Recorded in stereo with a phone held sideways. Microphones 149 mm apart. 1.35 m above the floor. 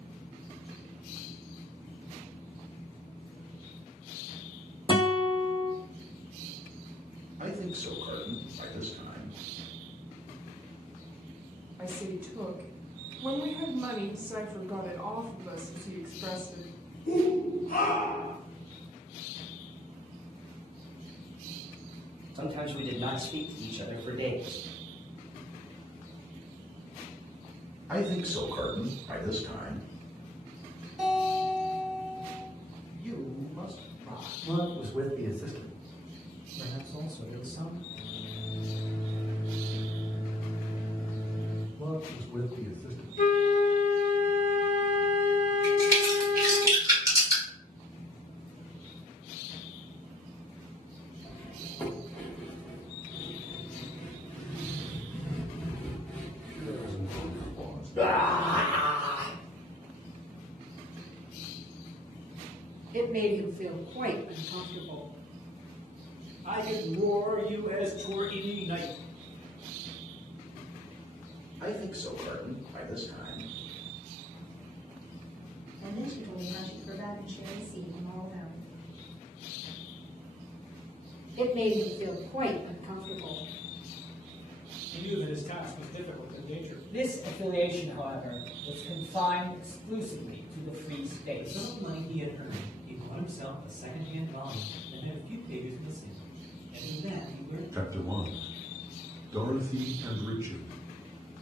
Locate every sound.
4.9 s a guitar: 35° left (ahead or behind), 0.6 m
7.4 s a man speaking: 60° right (ahead or behind), 0.6 m
11.8 s a woman speaking: 15° right (ahead or behind), 0.6 m
17.1 s a shout: 75° left (ahead or behind), 0.6 m
22.4 s a man speaking: 35° right (ahead or behind), 0.7 m
27.9 s a man speaking: 10° right (ahead or behind), 1.1 m
31.0 s a guitar: 5° right (ahead or behind), 0.7 m
33.0 s a man speaking: 10° right (ahead or behind), 1.1 m
34.4 s a man speaking: 10° right (ahead or behind), 0.8 m
36.6 s a man speaking: 70° right (ahead or behind), 1.3 m
37.9 s a microwave: 85° left, 0.8 m
41.8 s a man speaking: 10° left (ahead or behind), 0.7 m
43.2 s a flute: 60° left (ahead or behind), 0.5 m
45.6 s a crack: 25° right (ahead or behind), 1.1 m
51.2 s cutlery clinking: 5° left (ahead or behind), 0.7 m
56.6 s a man speaking: 5° left (ahead or behind), 0.9 m
58.0 s a scream: 15° left (ahead or behind), 0.7 m
62.9 s a woman speaking: 65° right (ahead or behind), 0.5 m
66.5 s a man speaking: 55° right (ahead or behind), 0.7 m
71.6 s a man speaking: centre (ahead or behind), 0.7 m
75.8 s a woman speaking: 5° left (ahead or behind), 1.1 m
81.4 s a woman speaking: 45° right (ahead or behind), 0.9 m
84.9 s a man speaking: 55° left (ahead or behind), 0.7 m
86.9 s a man speaking: 5° right (ahead or behind), 1.0 m
91.4 s a man speaking: 55° right (ahead or behind), 0.6 m
97.7 s a man speaking: 20° right (ahead or behind), 0.6 m